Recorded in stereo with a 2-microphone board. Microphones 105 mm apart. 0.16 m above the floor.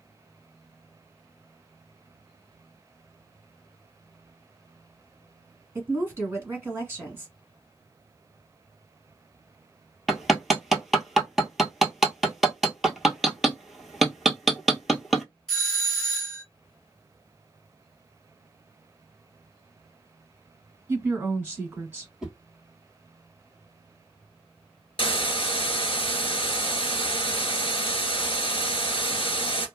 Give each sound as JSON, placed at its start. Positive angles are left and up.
{"t": 5.8, "sound": "a woman speaking", "side_deg": -25, "distance_m": 1.7}
{"t": 10.1, "sound": "hammering", "side_deg": 0, "distance_m": 0.8}
{"t": 15.5, "sound": "a doorbell", "side_deg": 5, "distance_m": 2.0}
{"t": 20.9, "sound": "a woman speaking", "side_deg": -20, "distance_m": 1.5}
{"t": 22.2, "sound": "a whoosh", "side_deg": -5, "distance_m": 1.0}
{"t": 25.0, "sound": "a hiss", "side_deg": 65, "distance_m": 0.9}